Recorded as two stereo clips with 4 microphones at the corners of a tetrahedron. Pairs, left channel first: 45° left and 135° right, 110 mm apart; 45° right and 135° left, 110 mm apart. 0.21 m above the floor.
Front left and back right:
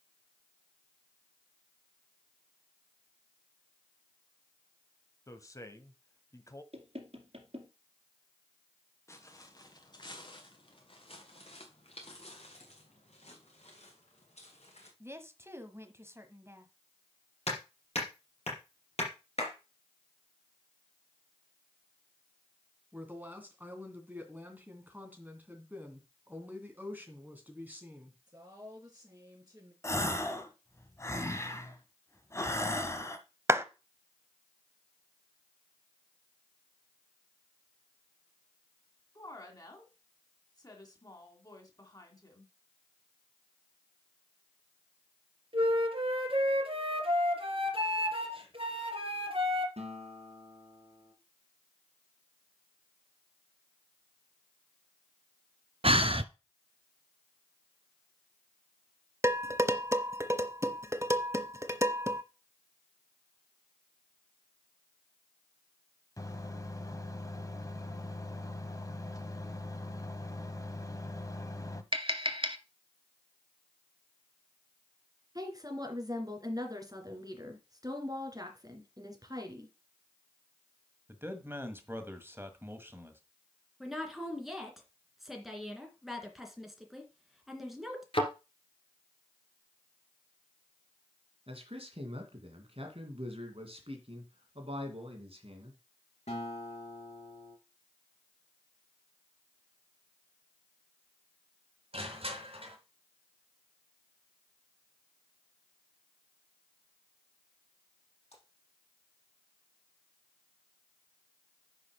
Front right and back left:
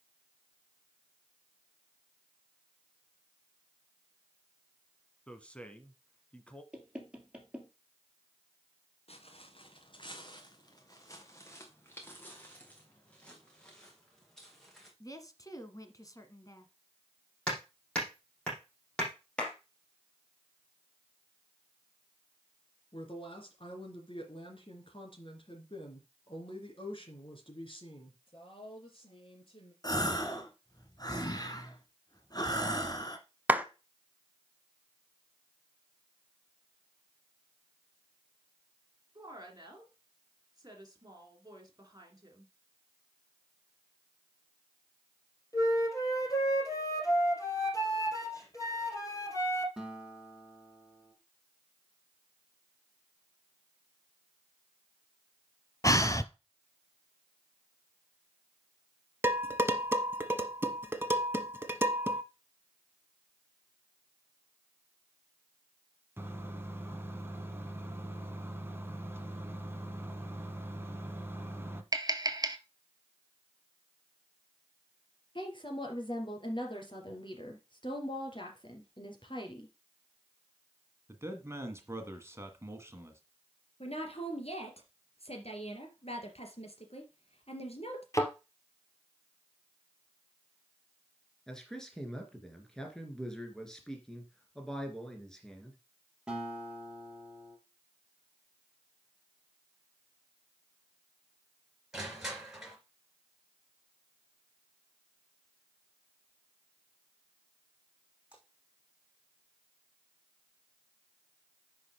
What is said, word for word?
So saying, he called. This too went to certain death. Where the last island of the Atlantean continent had been, only the ocean was to be seen. It's all the same to me. Coronel, said a small voice behind him. Hank somewhat resembled another Southern leader, Stonewall Jackson, in his piety. The dead man's brothers sat motionless. We're not home yet, said Diana, rather pessimistically, and there's no... As Chris came up to them, Captain Blizzard was speaking, a Bible in his hand.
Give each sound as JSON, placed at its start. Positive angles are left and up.
{"t": 5.3, "sound": "a man speaking", "azimuth_deg": 25, "distance_m": 1.3}
{"t": 6.7, "sound": "knocking", "azimuth_deg": -145, "distance_m": 2.0}
{"t": 9.1, "sound": "footsteps", "azimuth_deg": -20, "distance_m": 2.5}
{"t": 15.0, "sound": "a woman speaking", "azimuth_deg": -80, "distance_m": 1.4}
{"t": 17.5, "sound": "hammering", "azimuth_deg": 35, "distance_m": 5.5}
{"t": 19.4, "sound": "a clap", "azimuth_deg": 35, "distance_m": 3.0}
{"t": 22.9, "sound": "a woman speaking", "azimuth_deg": -65, "distance_m": 3.0}
{"t": 28.3, "sound": "a woman speaking", "azimuth_deg": -80, "distance_m": 4.0}
{"t": 29.8, "sound": "a gasp", "azimuth_deg": -10, "distance_m": 1.4}
{"t": 33.5, "sound": "a clap", "azimuth_deg": -170, "distance_m": 0.8}
{"t": 39.1, "sound": "a woman speaking", "azimuth_deg": 90, "distance_m": 2.5}
{"t": 45.5, "sound": "a flute", "azimuth_deg": -100, "distance_m": 3.5}
{"t": 49.8, "sound": "a guitar", "azimuth_deg": -140, "distance_m": 4.0}
{"t": 55.8, "sound": "breathing", "azimuth_deg": -105, "distance_m": 0.5}
{"t": 59.2, "sound": "dishes clattering", "azimuth_deg": -175, "distance_m": 0.9}
{"t": 66.2, "sound": "a microwave", "azimuth_deg": 80, "distance_m": 1.1}
{"t": 71.9, "sound": "tapping", "azimuth_deg": -170, "distance_m": 0.8}
{"t": 75.3, "sound": "a woman speaking", "azimuth_deg": -80, "distance_m": 2.5}
{"t": 81.1, "sound": "a man speaking", "azimuth_deg": 175, "distance_m": 1.7}
{"t": 83.8, "sound": "a woman speaking", "azimuth_deg": -45, "distance_m": 2.5}
{"t": 88.1, "sound": "a thud", "azimuth_deg": 15, "distance_m": 2.0}
{"t": 91.5, "sound": "a man speaking", "azimuth_deg": -130, "distance_m": 2.0}
{"t": 96.3, "sound": "a guitar", "azimuth_deg": 55, "distance_m": 5.0}
{"t": 101.9, "sound": "crushing", "azimuth_deg": -140, "distance_m": 3.5}
{"t": 108.3, "sound": "a splash", "azimuth_deg": 55, "distance_m": 5.5}